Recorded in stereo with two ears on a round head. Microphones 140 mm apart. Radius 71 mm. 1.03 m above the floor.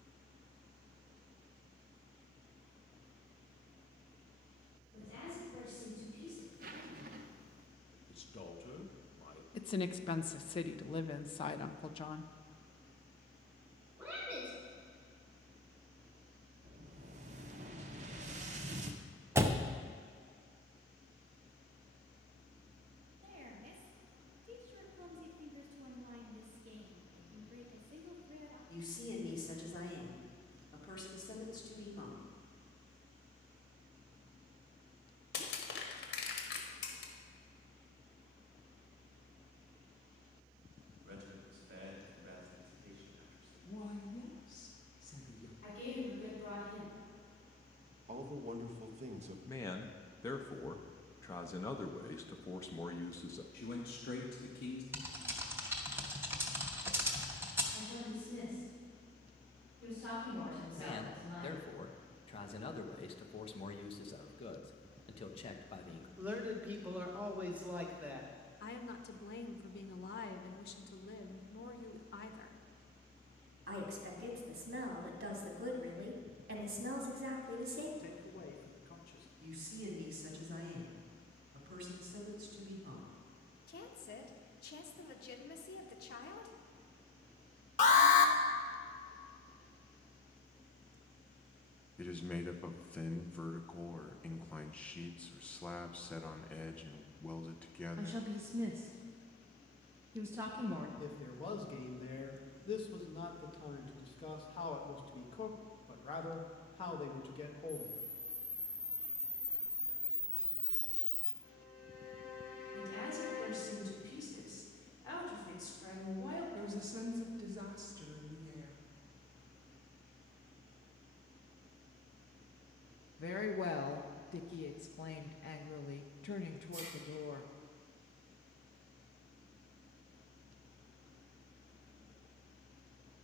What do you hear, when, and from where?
4.9 s a woman speaking: 35° left (ahead or behind), 4 m
6.5 s a zipper: 55° right (ahead or behind), 0.6 m
8.1 s a man speaking: 40° left (ahead or behind), 0.9 m
9.5 s a woman speaking: 35° left (ahead or behind), 0.5 m
14.0 s a woman speaking: 10° right (ahead or behind), 3.5 m
16.6 s an explosion: 45° right (ahead or behind), 0.6 m
19.4 s a door slam: 15° right (ahead or behind), 0.5 m
23.2 s a woman speaking: 45° right (ahead or behind), 1.6 m
28.7 s a woman speaking: 30° left (ahead or behind), 2 m
35.3 s crushing: 75° left (ahead or behind), 1.4 m
41.0 s a man speaking: 75° right (ahead or behind), 1.6 m
43.6 s a woman speaking: 25° left (ahead or behind), 1.0 m
45.6 s a woman speaking: 55° left (ahead or behind), 3.5 m
48.1 s a man speaking: 45° right (ahead or behind), 0.8 m
49.5 s a man speaking: 20° left (ahead or behind), 0.6 m
53.5 s a man speaking: 60° left (ahead or behind), 1.0 m
54.9 s typing on a keyboard: 15° right (ahead or behind), 0.7 m
57.7 s a woman speaking: 15° left (ahead or behind), 4 m
60.8 s a man speaking: 40° left (ahead or behind), 0.8 m
66.2 s a man speaking: 10° right (ahead or behind), 1.0 m
68.6 s a woman speaking: 65° left (ahead or behind), 0.9 m
73.7 s a woman speaking: 70° right (ahead or behind), 1.9 m
78.0 s a man speaking: 60° left (ahead or behind), 1.0 m
79.4 s a woman speaking: 65° right (ahead or behind), 2.5 m
83.7 s a woman speaking: 70° left (ahead or behind), 1.1 m
87.8 s an alarm: 45° left (ahead or behind), 0.8 m
92.0 s a man speaking: 10° left (ahead or behind), 0.6 m
98.0 s a woman speaking: 15° right (ahead or behind), 0.7 m
101.0 s a man speaking: 35° left (ahead or behind), 1.2 m
107.7 s a camera shutter: 5° left (ahead or behind), 1.9 m
111.4 s a violin: 5° right (ahead or behind), 3 m
112.7 s a woman speaking: 25° left (ahead or behind), 3 m
116.5 s a woman speaking: 25° right (ahead or behind), 1.6 m
123.2 s a woman speaking: 75° left (ahead or behind), 0.6 m
126.7 s a thud: 40° right (ahead or behind), 3.5 m